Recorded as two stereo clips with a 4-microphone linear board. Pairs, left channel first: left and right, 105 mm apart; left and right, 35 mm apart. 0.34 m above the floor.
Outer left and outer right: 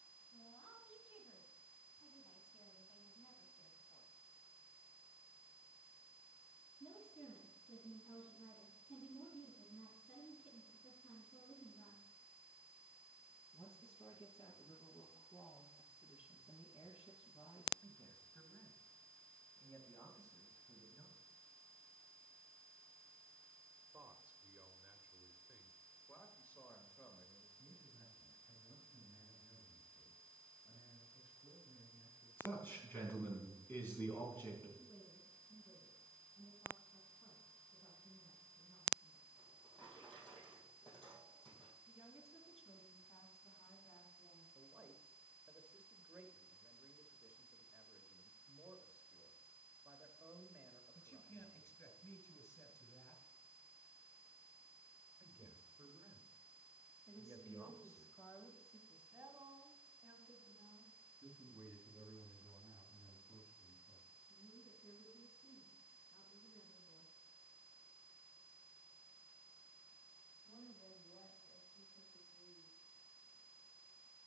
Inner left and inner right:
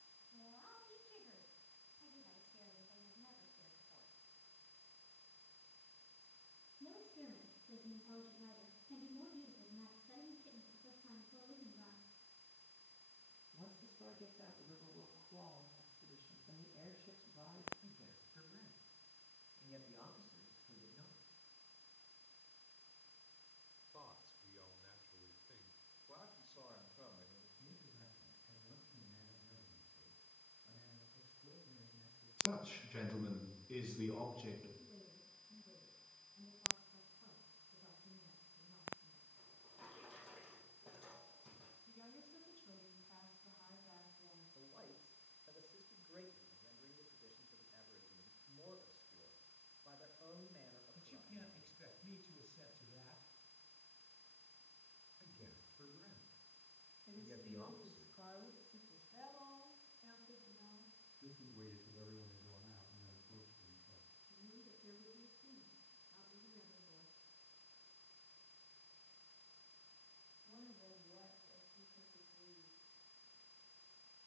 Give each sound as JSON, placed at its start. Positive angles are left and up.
{"t": 0.3, "sound": "a woman speaking", "side_deg": 65, "distance_m": 2.0}
{"t": 6.8, "sound": "a woman speaking", "side_deg": 70, "distance_m": 3.5}
{"t": 13.5, "sound": "a woman speaking", "side_deg": 50, "distance_m": 4.5}
{"t": 17.8, "sound": "a man speaking", "side_deg": 25, "distance_m": 1.8}
{"t": 23.9, "sound": "a man speaking", "side_deg": -15, "distance_m": 0.8}
{"t": 26.1, "sound": "a man speaking", "side_deg": 20, "distance_m": 1.1}
{"t": 27.6, "sound": "a man speaking", "side_deg": 75, "distance_m": 5.0}
{"t": 32.4, "sound": "a man speaking", "side_deg": 20, "distance_m": 4.0}
{"t": 34.8, "sound": "a woman speaking", "side_deg": 60, "distance_m": 3.0}
{"t": 39.4, "sound": "a drawer", "side_deg": 10, "distance_m": 4.0}
{"t": 41.9, "sound": "a woman speaking", "side_deg": 70, "distance_m": 2.5}
{"t": 44.5, "sound": "a man speaking", "side_deg": -20, "distance_m": 0.9}
{"t": 50.9, "sound": "a man speaking", "side_deg": 30, "distance_m": 2.5}
{"t": 55.2, "sound": "a man speaking", "side_deg": -25, "distance_m": 1.6}
{"t": 57.1, "sound": "a woman speaking", "side_deg": 35, "distance_m": 1.5}
{"t": 58.9, "sound": "a woman speaking", "side_deg": -15, "distance_m": 2.5}
{"t": 61.2, "sound": "a man speaking", "side_deg": -15, "distance_m": 3.0}
{"t": 64.2, "sound": "a woman speaking", "side_deg": 50, "distance_m": 3.0}
{"t": 70.4, "sound": "a woman speaking", "side_deg": 40, "distance_m": 1.6}